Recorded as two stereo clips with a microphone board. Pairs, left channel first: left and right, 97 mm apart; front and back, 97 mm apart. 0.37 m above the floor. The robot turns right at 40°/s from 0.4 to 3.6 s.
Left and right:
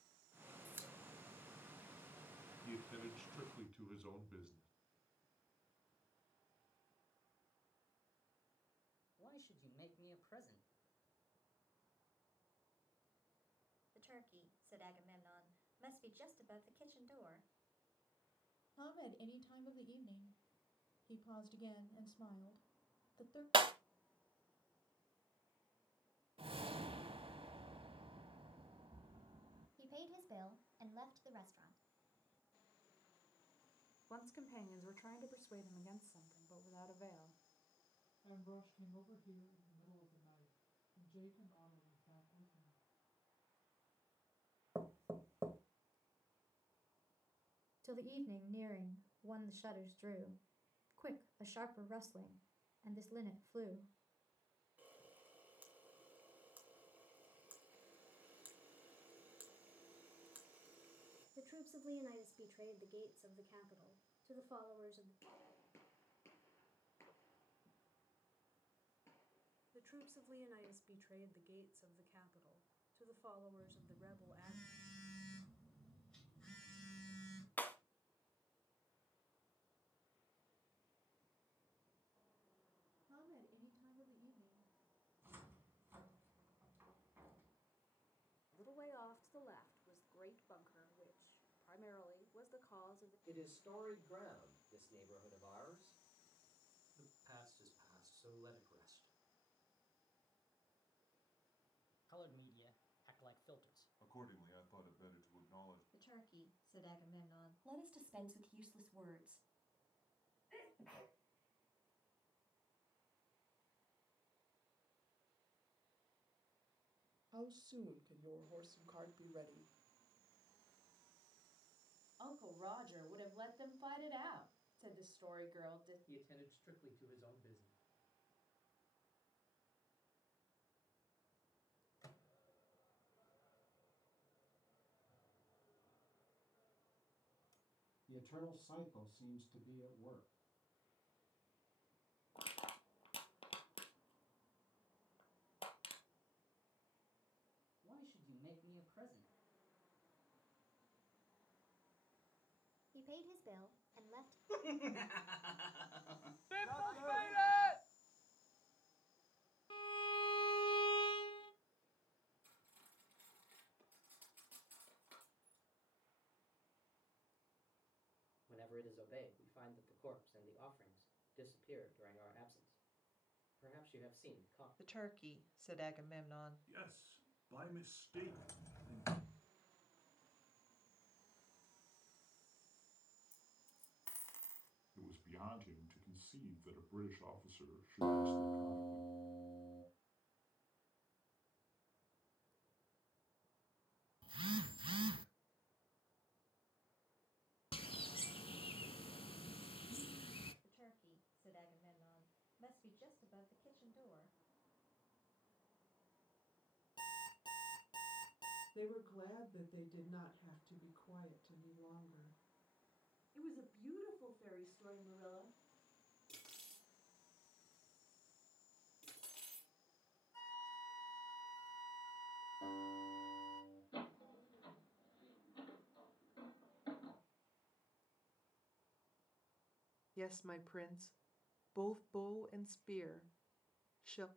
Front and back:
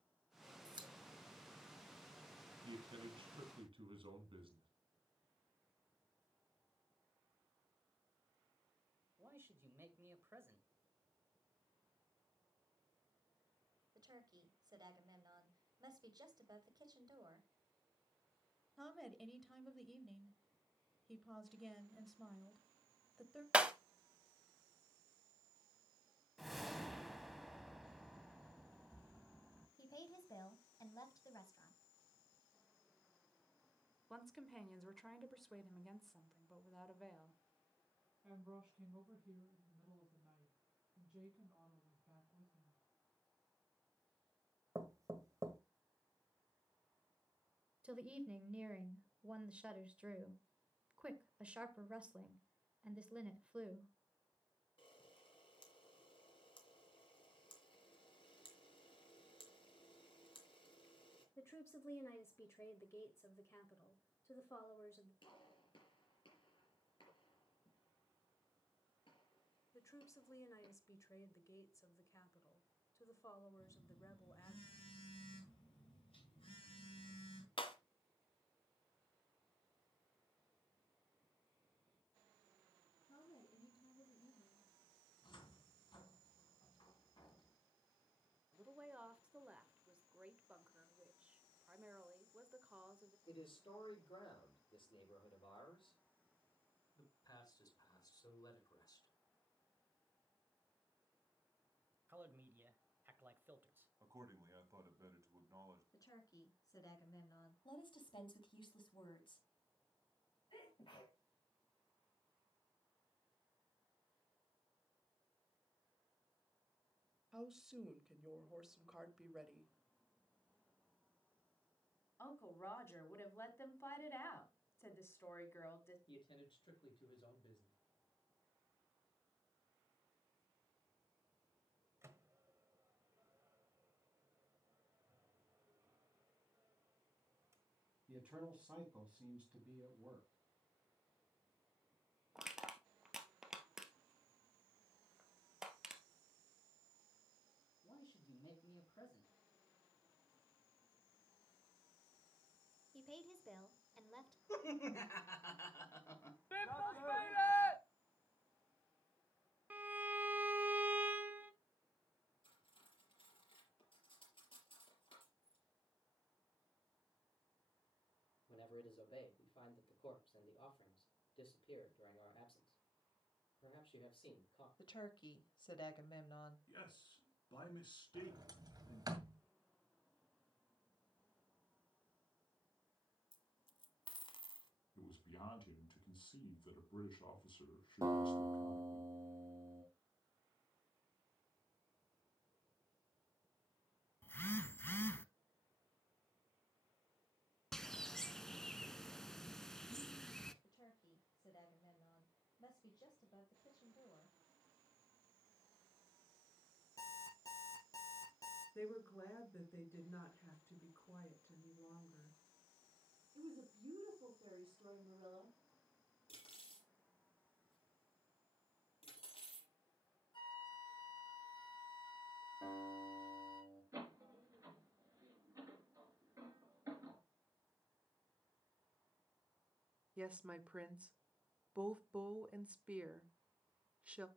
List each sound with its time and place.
0.7 s a pop: 160° right, 1.8 m; by 0.9 s 150° right, 1.8 m
2.6 s a man speaking: 150° left, 3 m; by 4.7 s 170° right, 3 m
9.2 s a man speaking: 125° left, 1.8 m
13.9 s a woman speaking: 155° right, 2 m
18.8 s a woman speaking: 90° left, 1.7 m
23.5 s breaking glass: 100° right, 1.1 m
26.4 s a whoosh: 90° right, 0.9 m
29.8 s a woman speaking: 45° right, 1.8 m
34.1 s a woman speaking: 85° left, 1.4 m
38.2 s a woman speaking: 100° left, 3 m
44.8 s knocking: 140° right, 1.4 m
47.8 s a woman speaking: 110° right, 1.5 m
54.8 s a camera shutter: 20° right, 2.5 m
61.4 s a woman speaking: 45° right, 1.3 m
65.2 s a gunshot: 30° left, 5 m
69.7 s a woman speaking: 40° right, 1.5 m
73.6 s a phone buzzing: 10° left, 6 m
77.6 s breaking glass: 20° left, 1.7 m
83.1 s a woman speaking: 35° right, 4.5 m
85.2 s a cupboard door: 25° right, 3 m
88.5 s a woman speaking: 115° left, 1.2 m
93.3 s a man speaking: 25° left, 7 m
97.0 s a man speaking: 40° right, 4.5 m
102.1 s a man speaking: 115° left, 1.6 m
104.0 s a man speaking: 130° left, 2.5 m
105.9 s a woman speaking: 50° left, 4.5 m
107.7 s a woman speaking: 15° right, 3.5 m
110.5 s a sneeze: 10° left, 3.5 m
117.3 s a woman speaking: 95° right, 1.6 m
122.2 s a woman speaking: 60° right, 2.5 m
126.1 s a man speaking: 30° left, 5 m
132.0 s a microwave: 125° left, 1.5 m
138.1 s a man speaking: 105° left, 3 m
142.3 s crushing: 95° left, 1.6 m
147.8 s a man speaking: 40° right, 3.5 m
152.9 s a woman speaking: 80° right, 1.3 m
154.5 s laughter: 40° left, 1.8 m
156.5 s a shout: 35° left, 0.8 m
159.7 s a violin: 110° left, 0.6 m
162.4 s cutlery clinking: 20° right, 4.5 m
168.5 s a man speaking: 20° left, 7 m
174.8 s a woman speaking: 10° left, 1.5 m
176.7 s a man speaking: 30° right, 4.5 m
178.1 s a sliding door: 145° left, 1.9 m
183.3 s a dropped coin: 25° left, 1.1 m
184.9 s a man speaking: 20° right, 3.5 m
188.0 s a guitar: 125° left, 3 m
194.2 s a phone buzzing: 65° right, 0.5 m
197.7 s a bird: 85° left, 0.8 m
200.6 s a woman speaking: 25° left, 1.9 m
207.0 s an alarm clock: 50° left, 4 m
208.8 s a woman speaking: 65° left, 5.5 m
213.3 s a woman speaking: 170° left, 4 m
216.3 s cutlery clinking: 10° left, 5.5 m
220.3 s a flute: 30° left, 5 m
222.6 s a guitar: 105° left, 6.5 m
223.9 s a door slam: 125° left, 4.5 m
230.2 s a woman speaking: 145° left, 0.9 m